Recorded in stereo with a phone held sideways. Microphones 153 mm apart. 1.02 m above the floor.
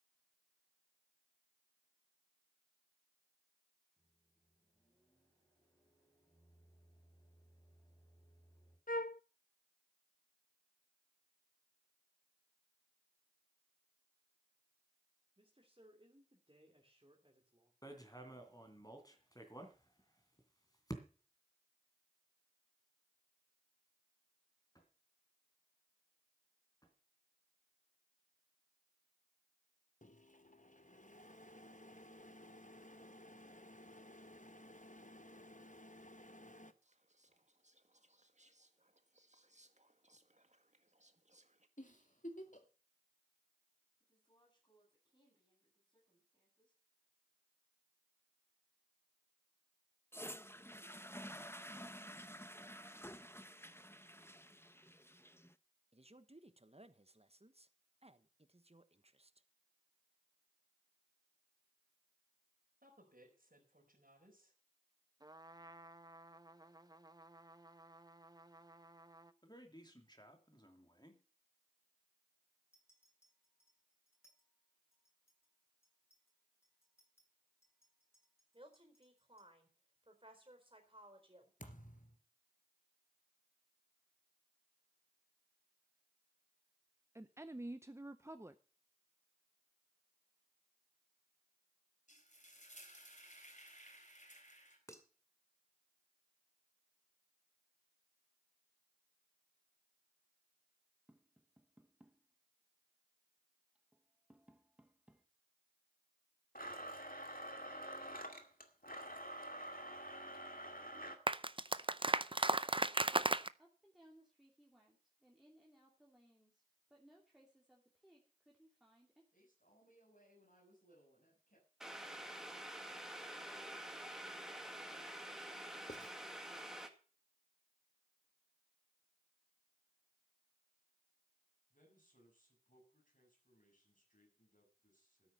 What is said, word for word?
Mister Sir, isn't the day as short as it's long? Sledgehammer on mulch. Take one. Logical as it can be under the circumstances. It is your duty to learn his lessons, and it is your interest. Stop a bit, said Fortunatus. A very decent chap in his own way. Milton V. Klein, professor of psychology at... An enemy to the Republic. And in and out the lanes, but no traces of the pig could he find. And they stole me away when I was little and have kept... Then a sort of sepulchral transformation straightened up this sick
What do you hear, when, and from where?
4.0 s a microwave: 25° left (ahead or behind), 6 m
8.9 s a flute: 75° left (ahead or behind), 0.5 m
15.4 s a man speaking: 35° right (ahead or behind), 2.5 m
17.8 s hammering: 25° left (ahead or behind), 2.5 m
24.8 s a drawer: 25° left (ahead or behind), 4 m
30.0 s a microwave: 60° left (ahead or behind), 0.9 m
36.8 s whispering: 55° right (ahead or behind), 1.7 m
41.8 s a giggle: 60° left (ahead or behind), 2 m
44.0 s a woman speaking: 30° left (ahead or behind), 8.5 m
50.1 s a toilet flushing: 15° left (ahead or behind), 0.6 m
55.9 s a man speaking: 45° right (ahead or behind), 1.2 m
62.8 s a woman speaking: 80° right, 4.5 m
65.2 s a trumpet: 25° right (ahead or behind), 0.7 m
69.4 s a man speaking: 30° left (ahead or behind), 2.5 m
72.7 s a clink: 15° left (ahead or behind), 6.5 m
78.5 s a woman speaking: 40° right (ahead or behind), 4 m
81.6 s a thud: 65° left (ahead or behind), 2.5 m
87.2 s a woman speaking: 20° right (ahead or behind), 0.7 m
92.1 s frying: 60° left (ahead or behind), 4 m
94.9 s dishes clattering: 20° left (ahead or behind), 2 m
101.1 s tapping: 10° right (ahead or behind), 1.2 m
106.5 s a blender: 85° left, 2 m
111.3 s a clap: 35° right (ahead or behind), 0.6 m
113.6 s a woman speaking: centre (ahead or behind), 2.5 m
119.3 s a man speaking: 70° left (ahead or behind), 6 m
121.8 s boiling: 5° right (ahead or behind), 2.0 m
125.9 s writing: 60° left (ahead or behind), 1.2 m
131.7 s a man speaking: 65° left (ahead or behind), 7 m